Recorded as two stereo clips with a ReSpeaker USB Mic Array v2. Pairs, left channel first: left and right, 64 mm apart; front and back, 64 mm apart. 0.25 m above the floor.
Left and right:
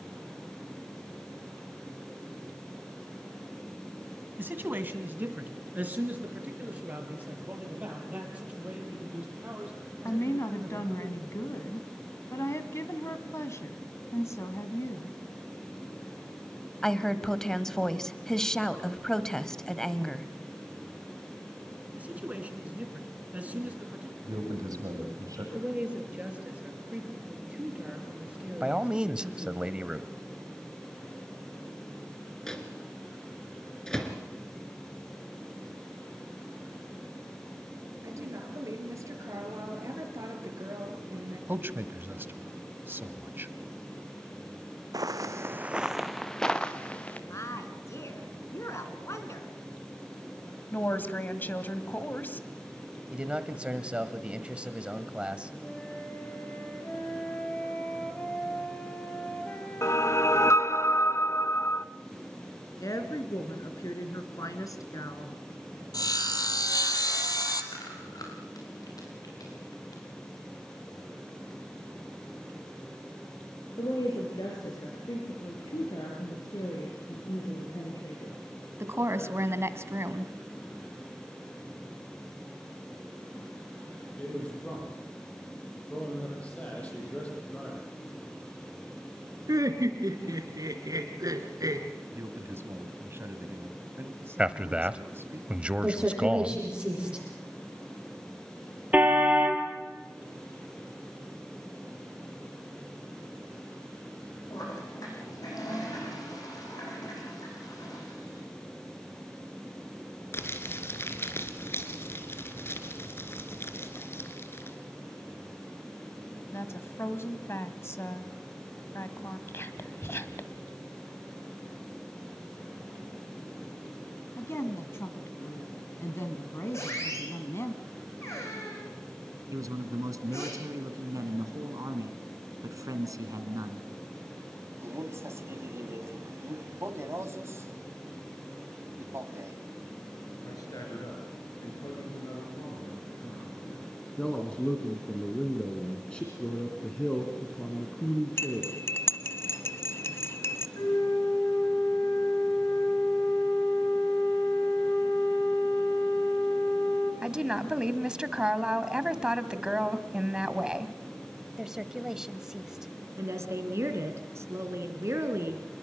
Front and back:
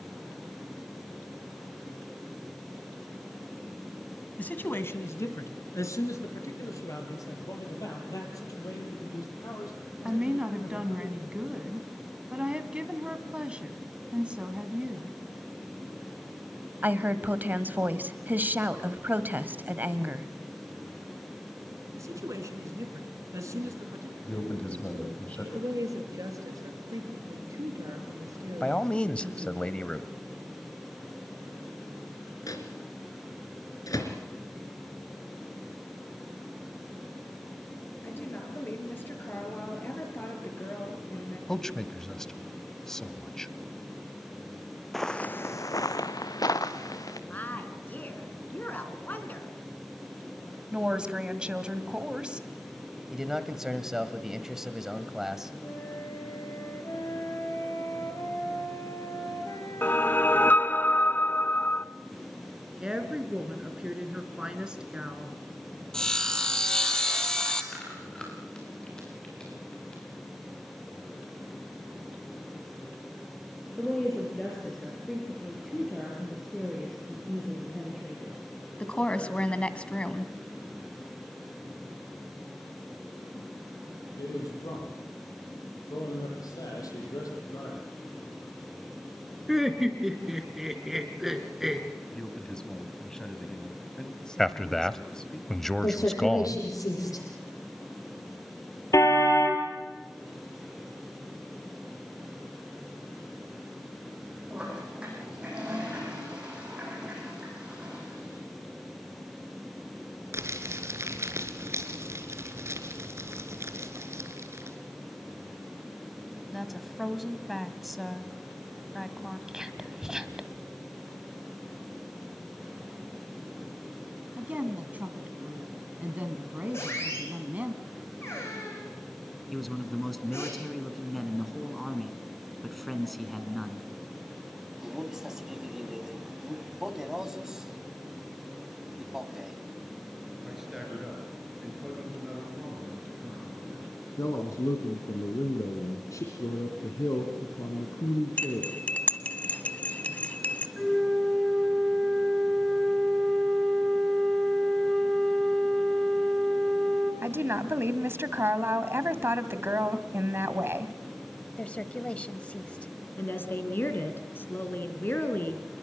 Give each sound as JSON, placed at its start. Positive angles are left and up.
{"t": 4.4, "sound": "a man speaking", "azimuth_deg": -55, "distance_m": 1.4}
{"t": 10.1, "sound": "a woman speaking", "azimuth_deg": 115, "distance_m": 1.6}
{"t": 16.8, "sound": "a woman speaking", "azimuth_deg": 165, "distance_m": 1.2}
{"t": 22.0, "sound": "a man speaking", "azimuth_deg": -155, "distance_m": 3.5}
{"t": 24.2, "sound": "a man speaking", "azimuth_deg": -70, "distance_m": 8.0}
{"t": 25.5, "sound": "a woman speaking", "azimuth_deg": -160, "distance_m": 5.5}
{"t": 28.6, "sound": "a man speaking", "azimuth_deg": -40, "distance_m": 0.9}
{"t": 32.5, "sound": "a microwave", "azimuth_deg": 10, "distance_m": 3.0}
{"t": 38.0, "sound": "a woman speaking", "azimuth_deg": -55, "distance_m": 5.5}
{"t": 41.5, "sound": "a man speaking", "azimuth_deg": -75, "distance_m": 1.1}
{"t": 44.9, "sound": "footsteps", "azimuth_deg": -85, "distance_m": 0.9}
{"t": 47.3, "sound": "a woman speaking", "azimuth_deg": 60, "distance_m": 3.5}
{"t": 50.7, "sound": "a woman speaking", "azimuth_deg": 120, "distance_m": 1.7}
{"t": 53.1, "sound": "a man speaking", "azimuth_deg": -115, "distance_m": 1.4}
{"t": 55.6, "sound": "a flute", "azimuth_deg": 25, "distance_m": 3.0}
{"t": 59.8, "sound": "a whoosh", "azimuth_deg": 55, "distance_m": 0.7}
{"t": 62.8, "sound": "a woman speaking", "azimuth_deg": 105, "distance_m": 3.0}
{"t": 65.9, "sound": "sawing", "azimuth_deg": 80, "distance_m": 2.0}
{"t": 67.7, "sound": "chewing", "azimuth_deg": 80, "distance_m": 7.5}
{"t": 73.8, "sound": "a woman speaking", "azimuth_deg": 85, "distance_m": 5.5}
{"t": 78.8, "sound": "a woman speaking", "azimuth_deg": -65, "distance_m": 2.0}
{"t": 84.2, "sound": "a man speaking", "azimuth_deg": 20, "distance_m": 10.0}
{"t": 89.5, "sound": "laughter", "azimuth_deg": -95, "distance_m": 3.0}
{"t": 92.1, "sound": "a man speaking", "azimuth_deg": -75, "distance_m": 2.0}
{"t": 94.4, "sound": "a man speaking", "azimuth_deg": -75, "distance_m": 0.9}
{"t": 95.8, "sound": "a woman speaking", "azimuth_deg": -15, "distance_m": 10.0}
{"t": 98.9, "sound": "a car horn", "azimuth_deg": -25, "distance_m": 3.5}
{"t": 104.5, "sound": "a toilet flushing", "azimuth_deg": 105, "distance_m": 10.0}
{"t": 110.3, "sound": "crumpling", "azimuth_deg": 140, "distance_m": 2.0}
{"t": 116.5, "sound": "a woman speaking", "azimuth_deg": 95, "distance_m": 1.5}
{"t": 119.5, "sound": "whispering", "azimuth_deg": 105, "distance_m": 1.8}
{"t": 124.4, "sound": "a woman speaking", "azimuth_deg": 120, "distance_m": 1.8}
{"t": 126.7, "sound": "a squeak", "azimuth_deg": 45, "distance_m": 5.5}
{"t": 129.5, "sound": "a man speaking", "azimuth_deg": -90, "distance_m": 2.5}
{"t": 134.8, "sound": "a man speaking", "azimuth_deg": -100, "distance_m": 1.9}
{"t": 140.4, "sound": "a man speaking", "azimuth_deg": 100, "distance_m": 5.0}
{"t": 144.2, "sound": "a man speaking", "azimuth_deg": 20, "distance_m": 2.5}
{"t": 148.4, "sound": "cutlery clinking", "azimuth_deg": 60, "distance_m": 1.1}
{"t": 150.8, "sound": "a flute", "azimuth_deg": 80, "distance_m": 4.0}
{"t": 157.2, "sound": "a woman speaking", "azimuth_deg": -160, "distance_m": 1.5}
{"t": 161.6, "sound": "a woman speaking", "azimuth_deg": -25, "distance_m": 1.0}
{"t": 163.2, "sound": "a woman speaking", "azimuth_deg": -50, "distance_m": 3.0}